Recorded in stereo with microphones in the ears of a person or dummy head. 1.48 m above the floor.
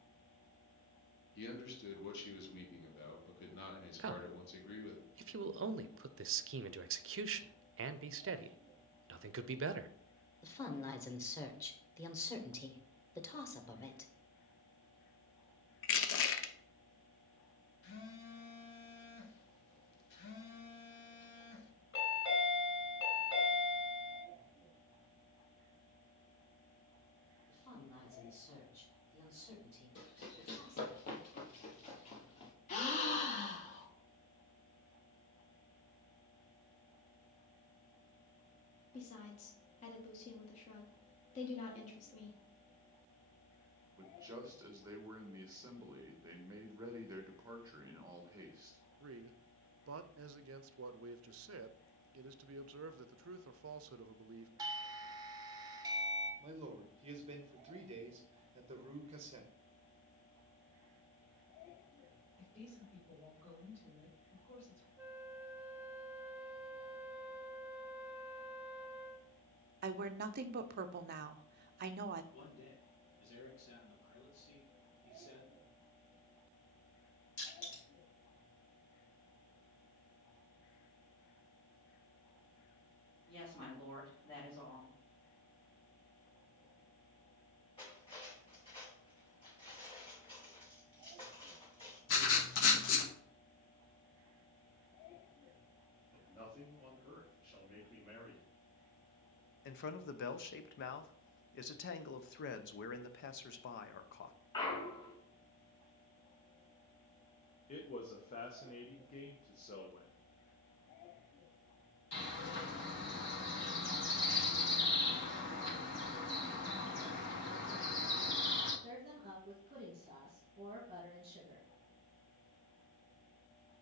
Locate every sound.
1.4 s a man speaking: 55° left (ahead or behind), 1.8 m
4.0 s a man speaking: 65° right (ahead or behind), 0.6 m
10.4 s a woman speaking: 15° left (ahead or behind), 1.4 m
15.8 s crushing: 60° left (ahead or behind), 0.7 m
17.8 s a phone buzzing: 60° left (ahead or behind), 1.6 m
21.9 s a chime: 65° left (ahead or behind), 4 m
27.5 s a woman speaking: 15° left (ahead or behind), 4.5 m
29.9 s running footsteps: 55° left (ahead or behind), 2.5 m; by 32.5 s 25° left (ahead or behind), 1.9 m
32.7 s a gasp: 40° left (ahead or behind), 1.2 m
38.9 s a woman speaking: 40° left (ahead or behind), 1.3 m
44.0 s a man speaking: 20° right (ahead or behind), 1.4 m
49.0 s a man speaking: 70° right (ahead or behind), 0.6 m
54.6 s a doorbell: 20° right (ahead or behind), 0.6 m
56.4 s a man speaking: 30° right (ahead or behind), 1.1 m
62.4 s a woman speaking: 10° left (ahead or behind), 4.5 m
65.0 s a flute: 10° right (ahead or behind), 0.7 m
69.8 s a woman speaking: 50° right (ahead or behind), 0.6 m
72.3 s a man speaking: 70° left (ahead or behind), 2.0 m
77.4 s crushing: 55° left (ahead or behind), 3 m
83.3 s a woman speaking: 30° left (ahead or behind), 3 m
87.8 s cutlery clinking: 25° left (ahead or behind), 5 m
92.1 s writing: 70° left (ahead or behind), 1.7 m
96.1 s a man speaking: 15° left (ahead or behind), 3 m
99.7 s a man speaking: 55° left (ahead or behind), 0.7 m
104.5 s a clunk: 20° left (ahead or behind), 1.4 m
107.7 s a man speaking: 35° left (ahead or behind), 0.9 m
112.1 s a bird: 85° left, 3 m
118.8 s a woman speaking: 35° right (ahead or behind), 2 m